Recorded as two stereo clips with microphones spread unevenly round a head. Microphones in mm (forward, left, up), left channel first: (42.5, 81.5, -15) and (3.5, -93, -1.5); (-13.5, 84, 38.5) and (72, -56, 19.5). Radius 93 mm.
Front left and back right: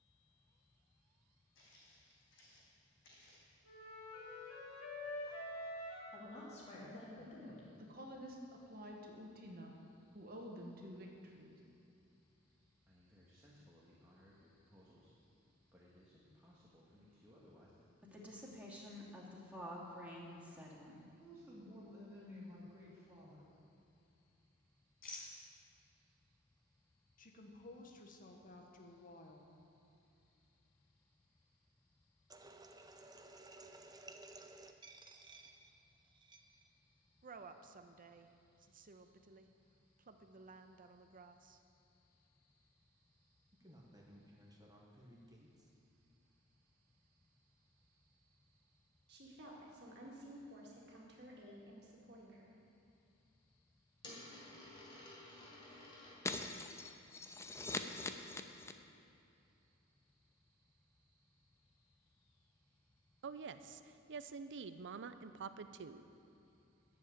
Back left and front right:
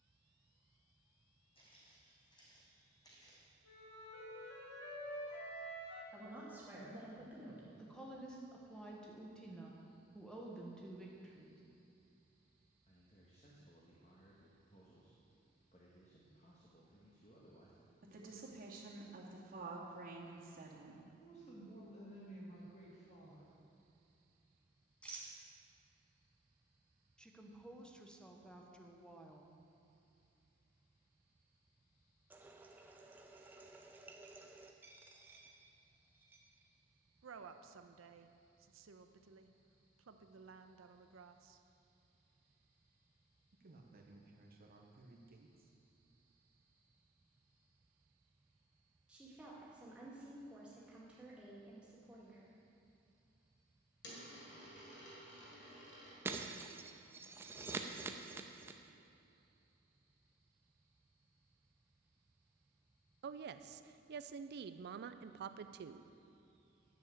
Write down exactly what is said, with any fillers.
I will not swear that I could do it. The colonists applied to Utina, who owed them two victories. I think their sensible of the honor of your proposals, but it is impossible to make you otherwise. With the dissipation of the fog, rain had set in. Who is the mortal enemy of my great father? She composed herself after a while. Grow up some day, said Cyril bitterly, plumping the lamb down on the grass. You cannot let him perish at our very gates. She felt that some unseen force had come to her aid and was supporting her. Oh, yes, yes, indeed, Mama and Papa, too.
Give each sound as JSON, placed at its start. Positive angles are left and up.
{"t": 1.6, "sound": "footsteps", "azimuth_deg": 65, "distance_m": 3.5}
{"t": 3.6, "sound": "a flute", "azimuth_deg": 100, "distance_m": 2.5}
{"t": 6.1, "sound": "a woman speaking", "azimuth_deg": 20, "distance_m": 3.0}
{"t": 7.8, "sound": "a woman speaking", "azimuth_deg": -150, "distance_m": 1.4}
{"t": 12.9, "sound": "a man speaking", "azimuth_deg": 180, "distance_m": 1.3}
{"t": 18.0, "sound": "a woman speaking", "azimuth_deg": -20, "distance_m": 2.5}
{"t": 21.2, "sound": "a woman speaking", "azimuth_deg": 180, "distance_m": 2.5}
{"t": 25.0, "sound": "a rattle", "azimuth_deg": 45, "distance_m": 2.0}
{"t": 27.2, "sound": "a woman speaking", "azimuth_deg": 35, "distance_m": 1.3}
{"t": 32.3, "sound": "a running tap", "azimuth_deg": -145, "distance_m": 0.5}
{"t": 34.8, "sound": "a dropped coin", "azimuth_deg": -140, "distance_m": 0.7}
{"t": 37.2, "sound": "a woman speaking", "azimuth_deg": -65, "distance_m": 0.7}
{"t": 43.5, "sound": "a man speaking", "azimuth_deg": -30, "distance_m": 1.2}
{"t": 49.1, "sound": "a woman speaking", "azimuth_deg": -145, "distance_m": 2.0}
{"t": 54.0, "sound": "a dropped coin", "azimuth_deg": 145, "distance_m": 2.0}
{"t": 56.2, "sound": "breaking glass", "azimuth_deg": 15, "distance_m": 0.6}
{"t": 63.2, "sound": "a woman speaking", "azimuth_deg": -80, "distance_m": 0.5}